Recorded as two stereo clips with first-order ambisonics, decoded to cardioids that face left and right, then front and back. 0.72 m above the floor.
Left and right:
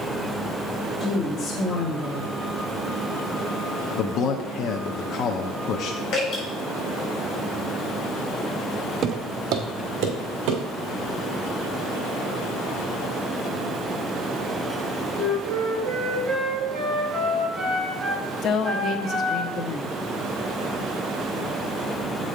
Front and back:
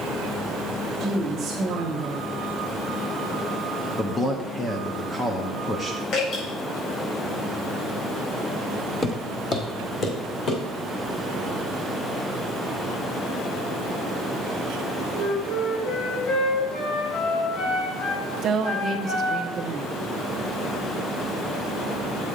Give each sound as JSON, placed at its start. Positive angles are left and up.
{"t": 1.0, "sound": "a woman speaking", "azimuth_deg": 135, "distance_m": 1.0}
{"t": 4.0, "sound": "a man speaking", "azimuth_deg": 80, "distance_m": 0.7}
{"t": 6.1, "sound": "dripping", "azimuth_deg": 45, "distance_m": 4.5}
{"t": 9.0, "sound": "footsteps", "azimuth_deg": -60, "distance_m": 0.8}
{"t": 15.2, "sound": "a flute", "azimuth_deg": -15, "distance_m": 4.0}
{"t": 18.4, "sound": "a woman speaking", "azimuth_deg": 130, "distance_m": 0.7}